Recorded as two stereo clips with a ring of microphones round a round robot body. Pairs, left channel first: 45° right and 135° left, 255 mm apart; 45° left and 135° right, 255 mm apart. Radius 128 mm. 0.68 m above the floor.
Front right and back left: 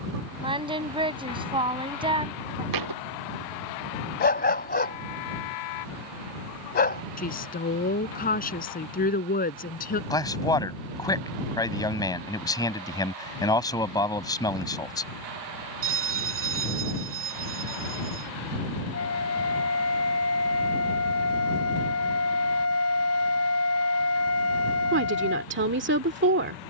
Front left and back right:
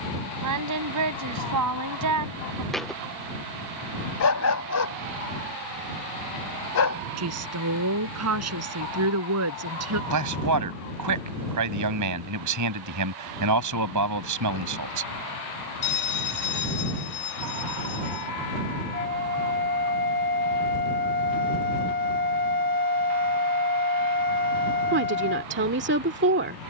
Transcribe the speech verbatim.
London Bridge is falling down. She stole cautiously through the woods until... "Glass of water, quick!" cried the young man, and it was handed to him, and also a bottle of smelling salts. "Why did you not tell me so before?"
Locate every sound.
0.4 s singing: 155° right
2.7 s a thud: 135° left
4.2 s a dog barking: 10° left
7.2 s a woman speaking: 105° right
10.1 s a man speaking: 120° right
15.8 s a bell: 95° left
18.9 s a flute: 10° right
24.9 s a woman speaking: straight behind